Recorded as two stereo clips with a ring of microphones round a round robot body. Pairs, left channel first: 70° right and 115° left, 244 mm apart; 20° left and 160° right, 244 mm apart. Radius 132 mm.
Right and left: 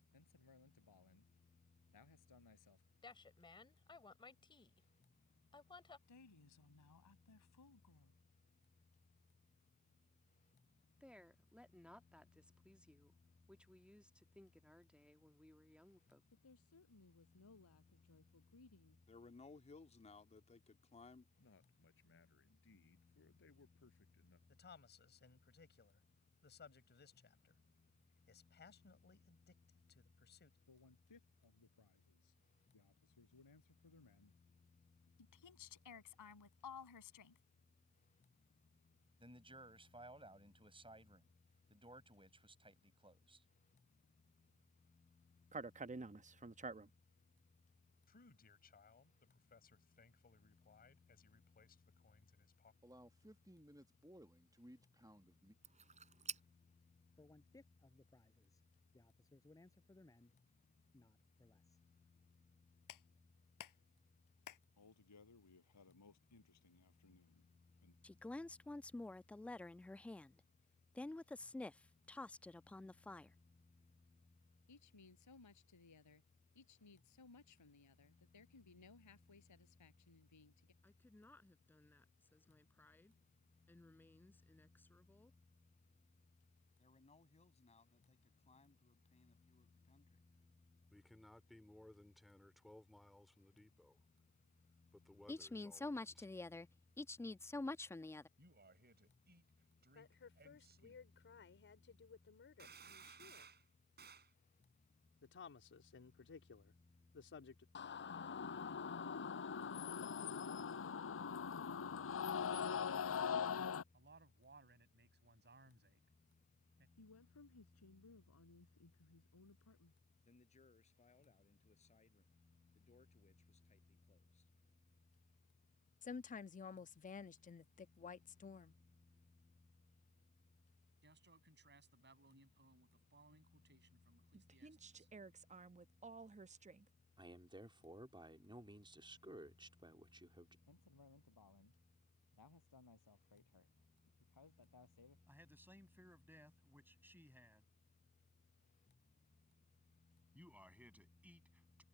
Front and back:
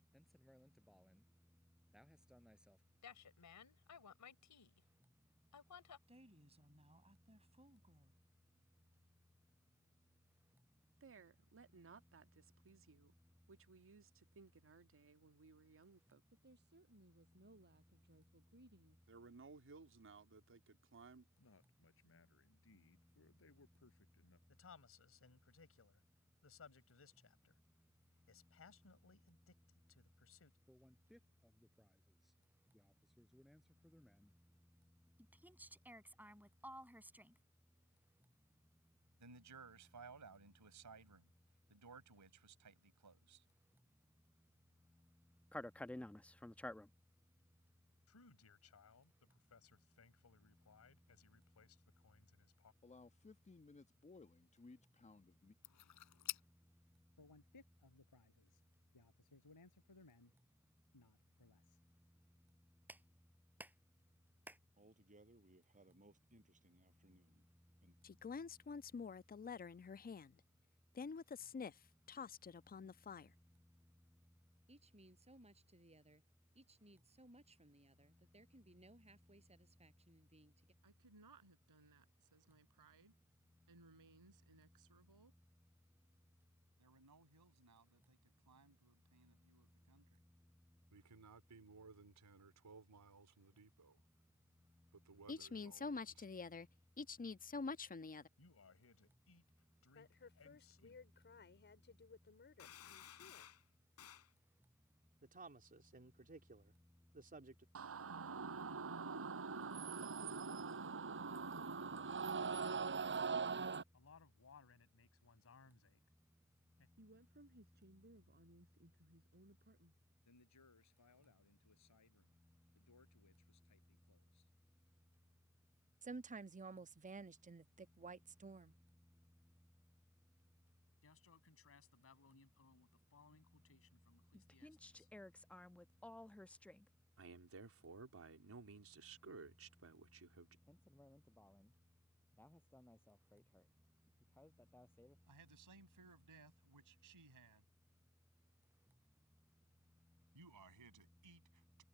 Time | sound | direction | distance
0.1 | a man speaking | 65° right | ?
3.0 | a woman speaking | 5° left | ?
6.1 | a woman speaking | 90° right | ?
11.0 | a woman speaking | 160° right | ?
16.3 | a woman speaking | 105° right | ?
19.1 | a man speaking | 130° right | ?
21.4 | a man speaking | 20° right | ?
24.5 | a man speaking | 15° right | ?
30.7 | a man speaking | 70° right | ?
35.2 | a woman speaking | 75° right | ?
39.2 | a man speaking | 175° right | ?
45.5 | a man speaking | 100° left | ?
48.1 | a man speaking | 10° right | ?
52.8 | a man speaking | 50° left | ?
55.6 | chewing | 45° left | ?
57.2 | a man speaking | 10° left | ?
62.9 | a clap | 75° right | ?
64.8 | a man speaking | 95° right | ?
68.0 | a woman speaking | 15° left | ?
74.7 | a woman speaking | 90° right | ?
80.8 | a woman speaking | 150° right | ?
86.8 | a man speaking | 135° right | ?
90.9 | a man speaking | 160° right | ?
95.3 | a woman speaking | 5° left | ?
98.4 | a man speaking | 60° left | ?
100.0 | a woman speaking | 25° right | ?
102.6 | a gunshot | 60° left | ?
105.2 | a man speaking | 105° right | ?
107.8 | a siren | 115° right | ?
113.9 | a man speaking | 60° left | ?
117.0 | a woman speaking | 100° right | ?
120.2 | a man speaking | straight ahead | ?
126.0 | a woman speaking | 110° right | ?
131.0 | a man speaking | 60° left | ?
134.3 | a woman speaking | 100° left | ?
137.2 | a man speaking | 175° right | ?
140.7 | a man speaking | 60° right | ?
145.3 | a man speaking | 165° right | ?
150.3 | a man speaking | 165° right | ?